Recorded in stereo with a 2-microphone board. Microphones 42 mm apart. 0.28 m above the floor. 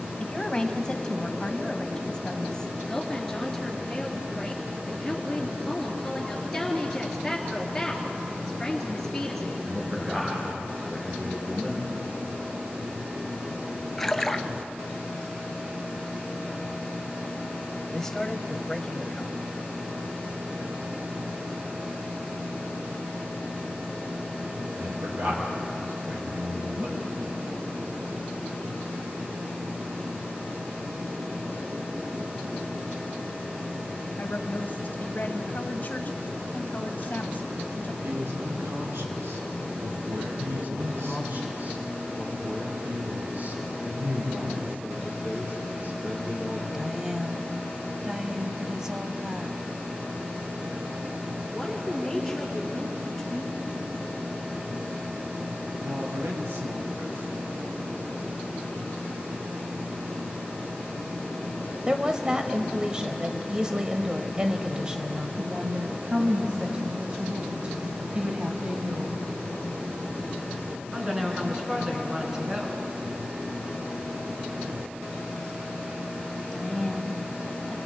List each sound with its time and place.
0.2 s a woman speaking: 20° left (ahead or behind), 1.7 m
2.8 s a woman speaking: 5° left (ahead or behind), 3.5 m
9.7 s a man speaking: 10° right (ahead or behind), 4 m
14.0 s a splash: 5° left (ahead or behind), 0.9 m
17.9 s a man speaking: 15° left (ahead or behind), 1.1 m
24.7 s a man speaking: 50° right (ahead or behind), 9.5 m
34.2 s a woman speaking: 45° left (ahead or behind), 1.4 m
38.0 s a man speaking: 75° right (ahead or behind), 3 m
40.4 s a man speaking: 50° right (ahead or behind), 8 m
46.7 s a woman speaking: 15° right (ahead or behind), 1.2 m
51.5 s a woman speaking: centre (ahead or behind), 5.5 m
55.8 s a man speaking: 70° right (ahead or behind), 5 m
61.9 s a woman speaking: 20° right (ahead or behind), 1.1 m
65.4 s a woman speaking: 30° right (ahead or behind), 1.7 m
70.9 s a woman speaking: 20° right (ahead or behind), 3.5 m
76.5 s a woman speaking: 10° left (ahead or behind), 1.7 m